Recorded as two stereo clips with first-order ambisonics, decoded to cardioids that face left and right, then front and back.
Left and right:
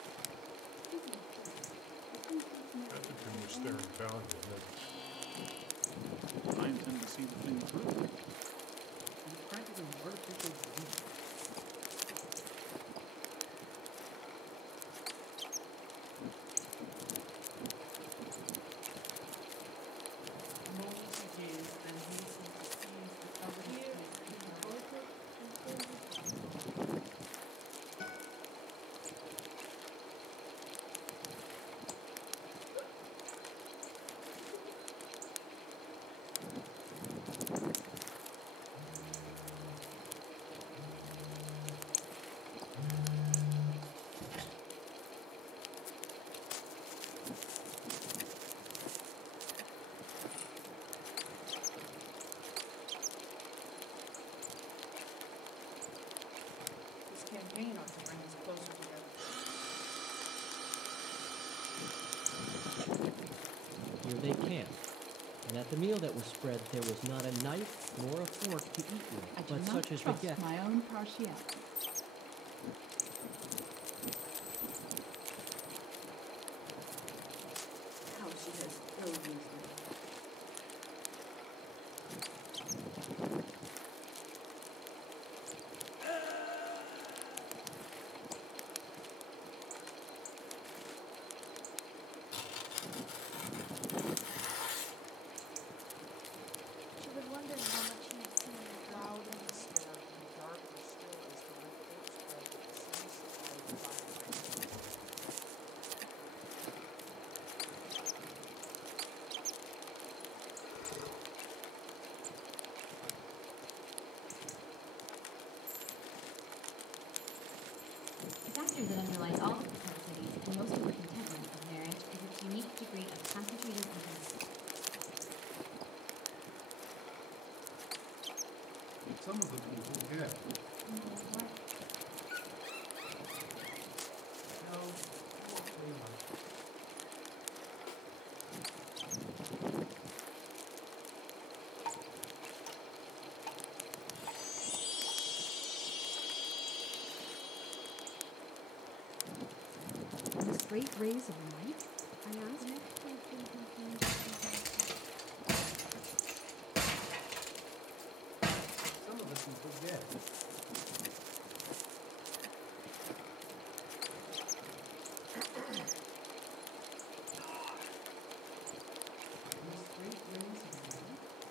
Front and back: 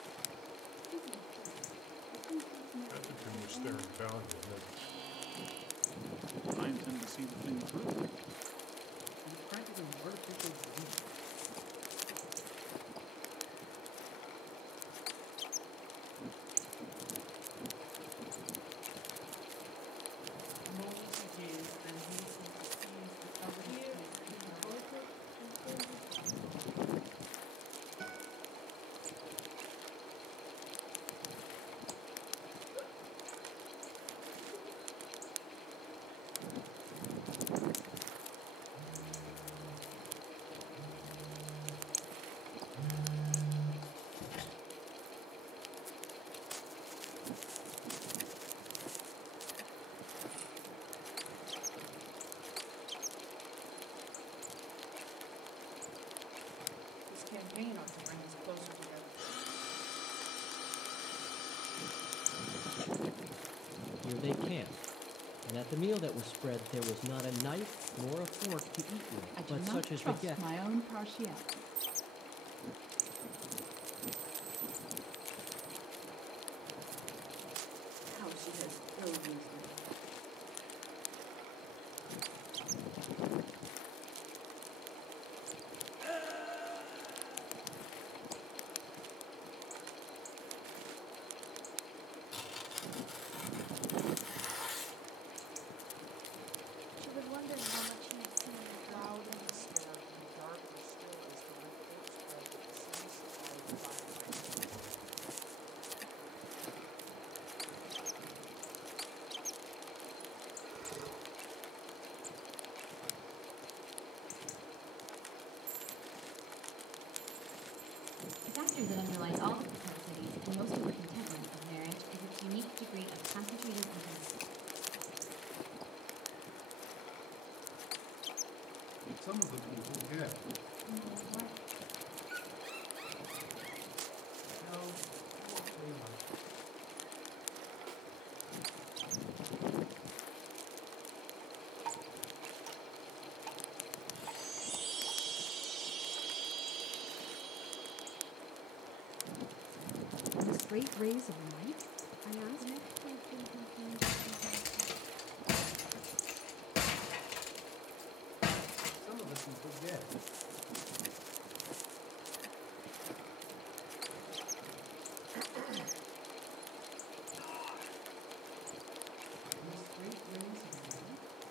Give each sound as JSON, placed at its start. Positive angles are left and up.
{"t": 0.8, "sound": "a woman speaking", "azimuth_deg": 65, "distance_m": 2.5}
{"t": 2.9, "sound": "a man speaking", "azimuth_deg": 35, "distance_m": 2.0}
{"t": 4.8, "sound": "a buzzer", "azimuth_deg": 155, "distance_m": 0.5}
{"t": 6.5, "sound": "a man speaking", "azimuth_deg": -105, "distance_m": 0.8}
{"t": 9.2, "sound": "a man speaking", "azimuth_deg": -10, "distance_m": 1.2}
{"t": 20.7, "sound": "a woman speaking", "azimuth_deg": 45, "distance_m": 9.0}
{"t": 23.7, "sound": "a woman speaking", "azimuth_deg": -45, "distance_m": 2.5}
{"t": 28.0, "sound": "a guitar", "azimuth_deg": 110, "distance_m": 4.0}
{"t": 32.7, "sound": "a giggle", "azimuth_deg": 80, "distance_m": 3.0}
{"t": 38.8, "sound": "a phone buzzing", "azimuth_deg": 125, "distance_m": 7.0}
{"t": 43.8, "sound": "writing", "azimuth_deg": 0, "distance_m": 5.5}
{"t": 50.3, "sound": "a crack", "azimuth_deg": 100, "distance_m": 7.0}
{"t": 57.1, "sound": "a woman speaking", "azimuth_deg": 145, "distance_m": 1.9}
{"t": 59.1, "sound": "a drill", "azimuth_deg": -20, "distance_m": 5.5}
{"t": 64.0, "sound": "a man speaking", "azimuth_deg": -55, "distance_m": 0.5}
{"t": 69.4, "sound": "a woman speaking", "azimuth_deg": -100, "distance_m": 0.8}
{"t": 71.8, "sound": "a dropped coin", "azimuth_deg": 145, "distance_m": 5.0}
{"t": 78.1, "sound": "a woman speaking", "azimuth_deg": 150, "distance_m": 3.0}
{"t": 86.0, "sound": "a shout", "azimuth_deg": 75, "distance_m": 1.7}
{"t": 92.3, "sound": "tearing paper", "azimuth_deg": 70, "distance_m": 1.6}
{"t": 97.0, "sound": "a woman speaking", "azimuth_deg": 175, "distance_m": 1.5}
{"t": 98.7, "sound": "a woman speaking", "azimuth_deg": 170, "distance_m": 1.0}
{"t": 104.7, "sound": "tapping", "azimuth_deg": 105, "distance_m": 2.5}
{"t": 110.6, "sound": "breathing", "azimuth_deg": 120, "distance_m": 1.1}
{"t": 115.7, "sound": "a dropped coin", "azimuth_deg": 165, "distance_m": 2.5}
{"t": 118.5, "sound": "a woman speaking", "azimuth_deg": 130, "distance_m": 5.0}
{"t": 124.4, "sound": "a finger snap", "azimuth_deg": -45, "distance_m": 2.5}
{"t": 129.2, "sound": "a man speaking", "azimuth_deg": 20, "distance_m": 7.5}
{"t": 130.9, "sound": "a woman speaking", "azimuth_deg": 20, "distance_m": 8.5}
{"t": 132.2, "sound": "a squeak", "azimuth_deg": 80, "distance_m": 5.5}
{"t": 134.6, "sound": "a man speaking", "azimuth_deg": 50, "distance_m": 7.0}
{"t": 137.9, "sound": "a snare drum", "azimuth_deg": 120, "distance_m": 0.9}
{"t": 141.8, "sound": "dripping", "azimuth_deg": 110, "distance_m": 4.0}
{"t": 144.2, "sound": "a chime", "azimuth_deg": 110, "distance_m": 3.0}
{"t": 150.4, "sound": "a woman speaking", "azimuth_deg": 15, "distance_m": 0.7}
{"t": 152.6, "sound": "a woman speaking", "azimuth_deg": -140, "distance_m": 1.5}
{"t": 154.0, "sound": "breaking glass", "azimuth_deg": 15, "distance_m": 3.5}
{"t": 159.0, "sound": "a man speaking", "azimuth_deg": 40, "distance_m": 2.5}
{"t": 165.3, "sound": "throat clearing", "azimuth_deg": -170, "distance_m": 1.0}
{"t": 167.3, "sound": "a shout", "azimuth_deg": 25, "distance_m": 9.5}
{"t": 169.6, "sound": "a woman speaking", "azimuth_deg": 130, "distance_m": 7.5}